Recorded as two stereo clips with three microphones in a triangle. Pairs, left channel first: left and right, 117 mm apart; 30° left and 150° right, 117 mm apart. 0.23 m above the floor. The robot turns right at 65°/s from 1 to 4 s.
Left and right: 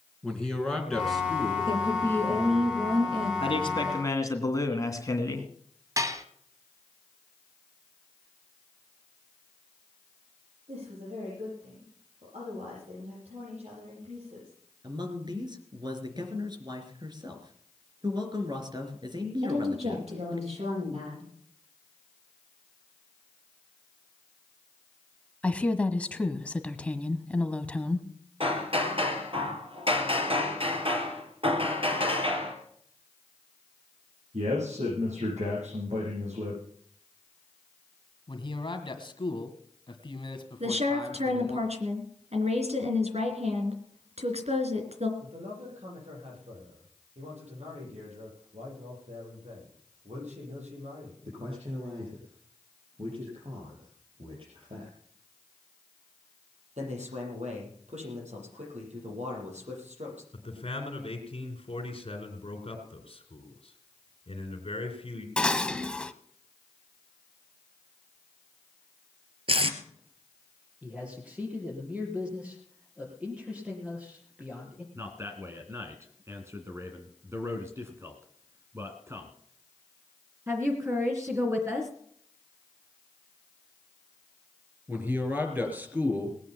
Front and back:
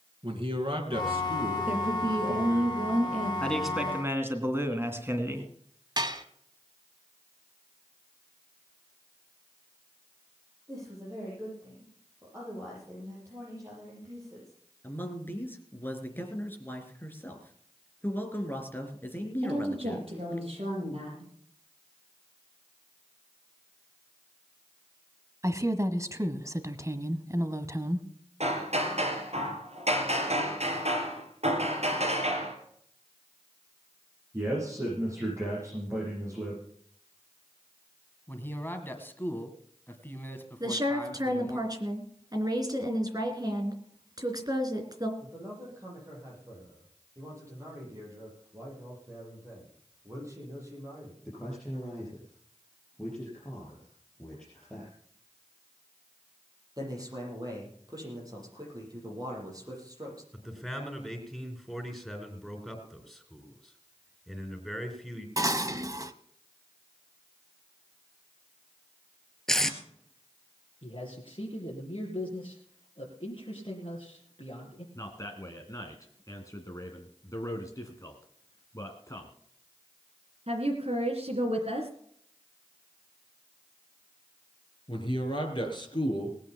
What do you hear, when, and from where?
0.2 s a man speaking: 175° left, 3 m; by 2.7 s 80° right, 3 m
1.7 s a woman speaking: 135° left, 5 m; by 3.3 s 120° right, 5 m
3.4 s a man speaking: 105° left, 2.5 m; by 5.5 s 145° left, 2.5 m
6.0 s dishes clattering: 130° right, 1.1 m
10.7 s a woman speaking: 85° right, 8 m
14.8 s a man speaking: 40° right, 3 m
19.4 s a woman speaking: 115° right, 7 m
25.4 s a woman speaking: 165° left, 1.2 m
28.4 s hammering: 130° right, 3 m
34.3 s a man speaking: 85° right, 8.5 m
38.3 s a man speaking: 95° left, 2 m
40.6 s a woman speaking: 95° right, 3 m
45.2 s a man speaking: 85° right, 8.5 m
51.2 s a man speaking: 55° right, 4.5 m
56.8 s a man speaking: 95° right, 7 m
60.3 s a man speaking: 120° left, 3.5 m
65.4 s dishes clattering: 170° left, 0.8 m
69.5 s tape being pulled: 55° right, 1.6 m
70.8 s a man speaking: 10° right, 4 m
75.0 s a man speaking: 30° right, 1.8 m
80.5 s a woman speaking: 155° right, 2 m
84.9 s a man speaking: 15° right, 4 m